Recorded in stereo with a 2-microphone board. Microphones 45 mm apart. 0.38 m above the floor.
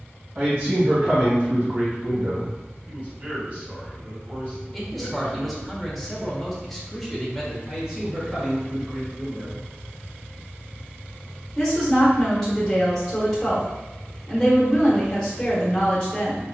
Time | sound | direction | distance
0.3 | a man speaking | 40° right (ahead or behind) | 1.6 m
2.9 | a man speaking | 25° right (ahead or behind) | 1.6 m
4.7 | a man speaking | 5° left (ahead or behind) | 0.9 m
7.7 | a man speaking | 15° right (ahead or behind) | 1.9 m
11.6 | a woman speaking | 10° left (ahead or behind) | 0.9 m